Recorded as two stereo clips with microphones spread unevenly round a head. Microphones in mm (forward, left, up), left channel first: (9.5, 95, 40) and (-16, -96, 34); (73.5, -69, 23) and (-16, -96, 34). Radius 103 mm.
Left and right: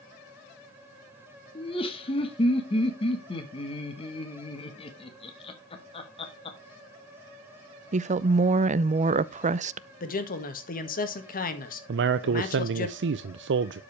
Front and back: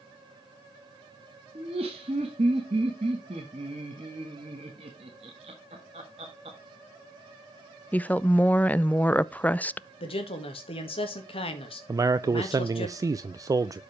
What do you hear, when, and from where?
1.6 s laughter: 145° left, 1.5 m
7.9 s a woman speaking: 50° right, 0.5 m
10.0 s a man speaking: 35° left, 1.6 m
11.9 s a man speaking: 105° right, 0.5 m